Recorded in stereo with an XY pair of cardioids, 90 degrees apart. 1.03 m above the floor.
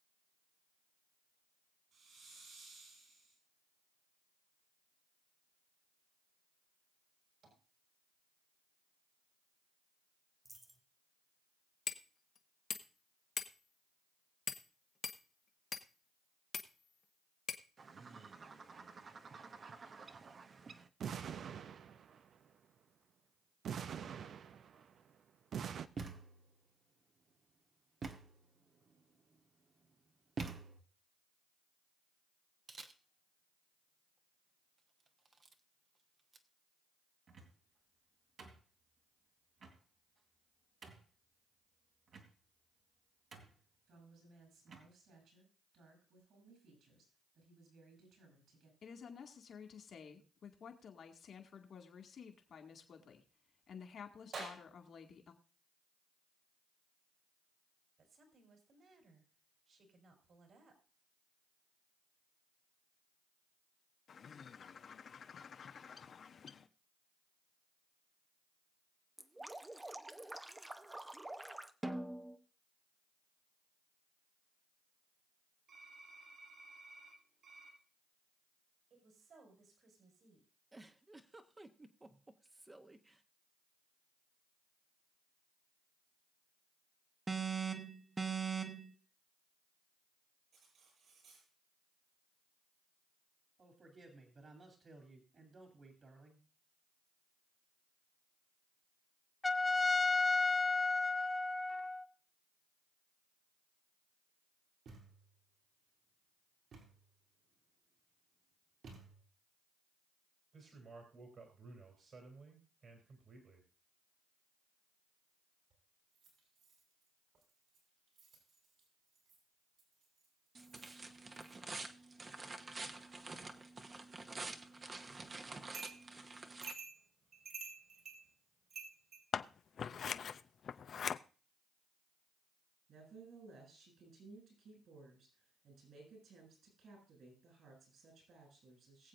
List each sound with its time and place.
1.9 s a hiss: 65° right, 7.5 m
7.4 s tapping: 65° right, 5.5 m
10.4 s a dropped coin: 25° right, 2.0 m
11.9 s hammering: 55° left, 1.2 m
17.8 s a bird: 45° right, 0.7 m
21.0 s an explosion: 60° right, 0.6 m
26.0 s a thud: 50° right, 1.3 m
32.7 s a camera shutter: 40° right, 1.2 m
37.3 s a cupboard door: 60° right, 2.5 m
43.9 s a woman speaking: 70° right, 9.5 m
48.8 s a woman speaking: 60° left, 2 m
54.3 s a clap: 65° right, 5.5 m
58.0 s a woman speaking: 55° right, 4 m
64.1 s a bird: 55° left, 0.8 m
69.2 s dripping: 15° right, 0.7 m
71.8 s a snare drum: 15° right, 1.1 m
75.7 s typing on a keyboard: 70° right, 5.5 m
78.9 s a woman speaking: 60° right, 5 m
80.7 s a giggle: 15° right, 1.0 m
87.3 s an alarm: 25° right, 1.3 m
90.5 s cutlery clinking: 65° right, 9.5 m
93.6 s a man speaking: 45° right, 3 m
99.4 s a trumpet: 20° left, 1.4 m
104.8 s a thud: 65° right, 4.5 m
110.5 s a man speaking: 50° right, 3.5 m
115.7 s keys jangling: 70° right, 6.5 m
120.5 s tearing paper: 35° right, 1.1 m
125.7 s a bell: 60° right, 4.5 m
129.3 s scissors: 55° left, 0.5 m
132.9 s a woman speaking: 65° right, 8 m